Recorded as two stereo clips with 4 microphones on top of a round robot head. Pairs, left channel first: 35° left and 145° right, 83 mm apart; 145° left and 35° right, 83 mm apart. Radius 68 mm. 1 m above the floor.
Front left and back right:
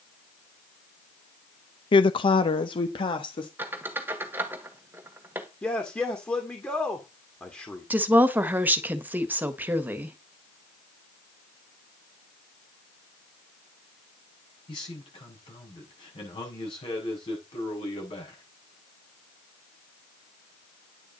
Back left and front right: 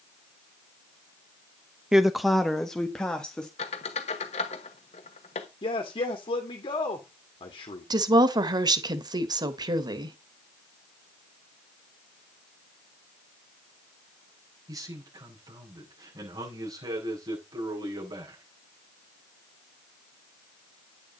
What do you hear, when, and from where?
1.9 s a woman speaking: 45° left, 0.8 m; by 3.5 s 65° left, 1.9 m
3.6 s a squeak: 145° left, 1.4 m
5.6 s a man speaking: 110° left, 2 m
7.9 s a woman speaking: 75° right, 1.5 m
14.7 s a man speaking: 15° left, 8 m